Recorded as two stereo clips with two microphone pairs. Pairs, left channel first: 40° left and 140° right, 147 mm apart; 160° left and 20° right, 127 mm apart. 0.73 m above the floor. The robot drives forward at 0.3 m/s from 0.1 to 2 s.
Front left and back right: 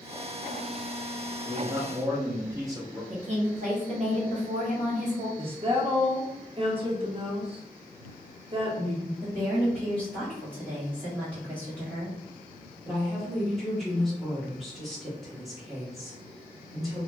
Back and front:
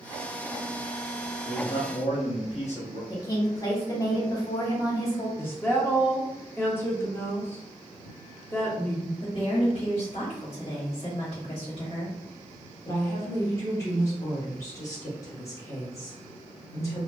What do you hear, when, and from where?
1.4 s a man speaking: 145° left, 0.7 m; by 3.0 s 155° left, 0.8 m
3.1 s a woman speaking: 145° right, 1.0 m
5.4 s a woman speaking: 140° right, 0.6 m
9.2 s a woman speaking: 120° left, 1.3 m
12.8 s a woman speaking: 125° left, 1.0 m